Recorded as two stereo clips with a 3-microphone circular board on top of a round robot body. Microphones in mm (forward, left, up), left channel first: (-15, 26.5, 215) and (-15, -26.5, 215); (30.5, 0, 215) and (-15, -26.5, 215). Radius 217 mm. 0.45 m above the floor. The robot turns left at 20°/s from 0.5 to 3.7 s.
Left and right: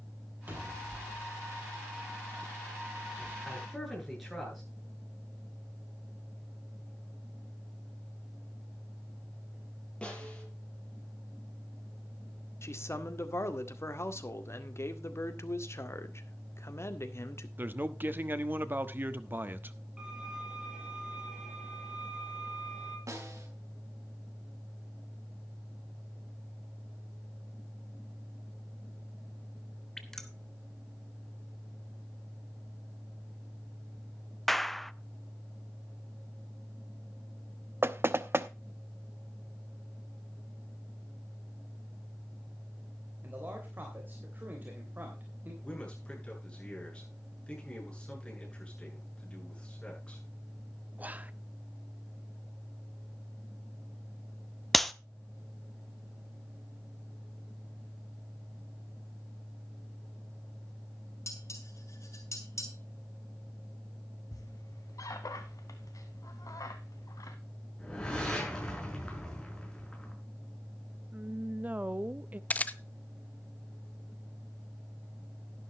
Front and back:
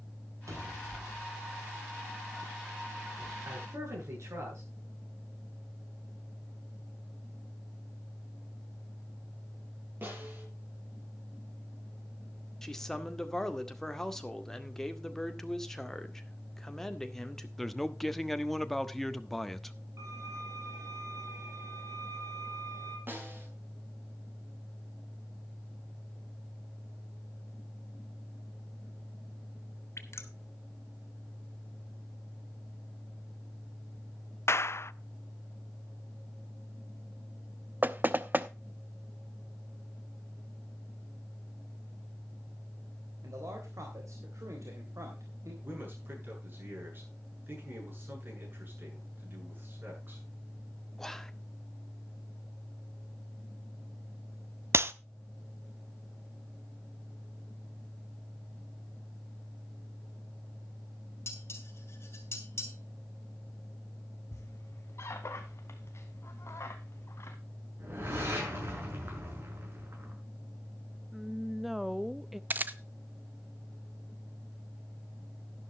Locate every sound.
0.5 s a cupboard door: 145° right, 7.5 m; by 3.3 s 160° left, 7.5 m
3.4 s a man speaking: 175° right, 8.5 m; by 4.6 s straight behind, 8.5 m
10.0 s a snare drum: 160° left, 7 m
12.6 s a man speaking: 110° left, 2 m
17.6 s a man speaking: 55° right, 1.5 m
20.0 s a violin: 165° right, 7 m
23.1 s a snare drum: 100° right, 4.5 m
30.0 s dripping: 10° left, 2.5 m
34.5 s a clap: 5° left, 0.7 m
37.8 s knocking: 110° right, 1.3 m
43.2 s a man speaking: 140° right, 3.5 m
45.6 s a man speaking: 160° left, 9 m
51.0 s whispering: 50° right, 1.3 m
54.7 s a clap: 175° left, 1.0 m
61.3 s dishes clattering: 70° left, 4 m
64.3 s a squeak: 70° left, 0.5 m
67.8 s a whoosh: 165° left, 7 m
71.1 s a woman speaking: 65° right, 0.7 m
72.5 s a camera shutter: 155° left, 0.5 m